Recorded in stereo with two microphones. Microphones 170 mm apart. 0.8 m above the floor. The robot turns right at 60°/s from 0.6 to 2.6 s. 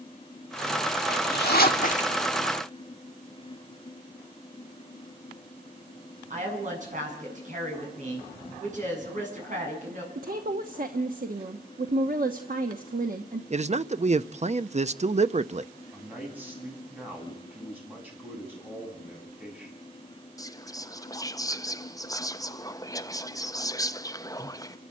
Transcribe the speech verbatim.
I have a lunch basket to carry with me, which is aristocratic and no. The table was set in the sitting room, with Marilla's finest linen and... It is not that we have planned this deliberately. A night's sleep now would do as much good as all the medication.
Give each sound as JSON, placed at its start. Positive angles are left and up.
{"t": 1.1, "sound": "a zipper", "azimuth_deg": 75, "distance_m": 1.9}
{"t": 6.3, "sound": "a woman speaking", "side_deg": -50, "distance_m": 8.0}
{"t": 10.2, "sound": "a woman speaking", "side_deg": -55, "distance_m": 1.1}
{"t": 13.5, "sound": "a man speaking", "side_deg": -40, "distance_m": 0.5}
{"t": 15.9, "sound": "a man speaking", "side_deg": -10, "distance_m": 8.0}
{"t": 20.4, "sound": "whispering", "side_deg": 20, "distance_m": 0.6}